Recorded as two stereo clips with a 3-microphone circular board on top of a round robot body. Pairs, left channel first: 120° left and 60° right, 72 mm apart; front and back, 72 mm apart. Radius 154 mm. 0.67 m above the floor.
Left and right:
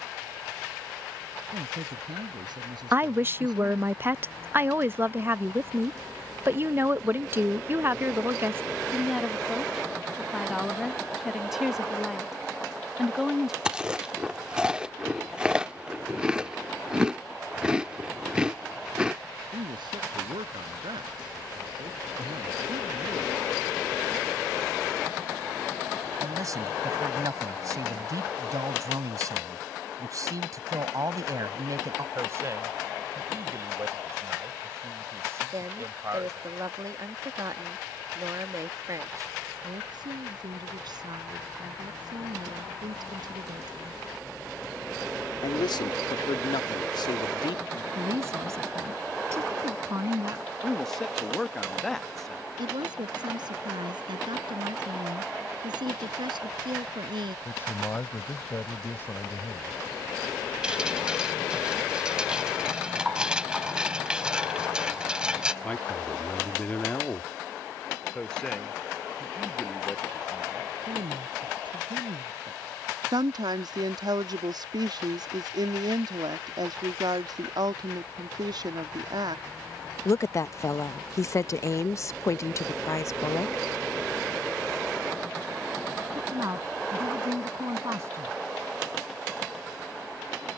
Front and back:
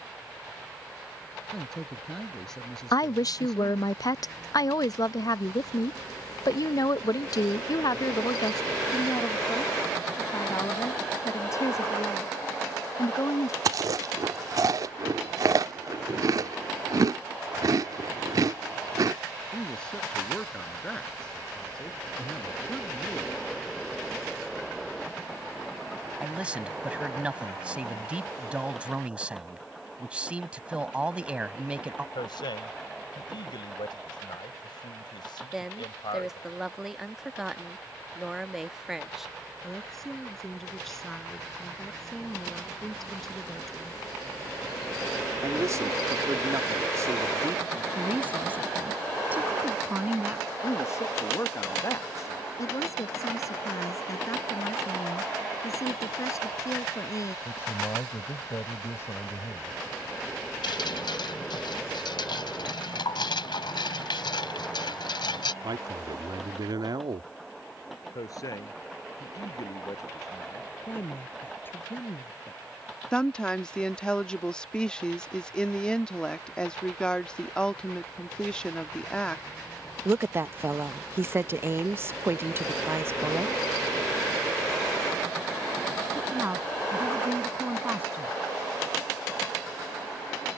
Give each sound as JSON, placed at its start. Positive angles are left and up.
{"t": 1.5, "sound": "a man speaking", "azimuth_deg": -85}
{"t": 2.9, "sound": "a woman speaking", "azimuth_deg": -5}
{"t": 8.9, "sound": "a woman speaking", "azimuth_deg": 20}
{"t": 13.7, "sound": "chewing", "azimuth_deg": -140}
{"t": 19.5, "sound": "a man speaking", "azimuth_deg": -80}
{"t": 26.2, "sound": "a man speaking", "azimuth_deg": -105}
{"t": 32.1, "sound": "a man speaking", "azimuth_deg": -10}
{"t": 35.5, "sound": "a woman speaking", "azimuth_deg": -95}
{"t": 39.6, "sound": "a woman speaking", "azimuth_deg": -85}
{"t": 45.4, "sound": "a man speaking", "azimuth_deg": 130}
{"t": 48.0, "sound": "a woman speaking", "azimuth_deg": -115}
{"t": 50.6, "sound": "a man speaking", "azimuth_deg": 35}
{"t": 52.6, "sound": "a woman speaking", "azimuth_deg": -45}
{"t": 57.5, "sound": "a man speaking", "azimuth_deg": 55}
{"t": 60.6, "sound": "dripping", "azimuth_deg": 20}
{"t": 65.6, "sound": "a man speaking", "azimuth_deg": -170}
{"t": 68.2, "sound": "a man speaking", "azimuth_deg": 40}
{"t": 70.9, "sound": "a woman speaking", "azimuth_deg": -60}
{"t": 73.1, "sound": "a woman speaking", "azimuth_deg": -80}
{"t": 80.0, "sound": "a woman speaking", "azimuth_deg": 140}
{"t": 86.2, "sound": "a woman speaking", "azimuth_deg": -115}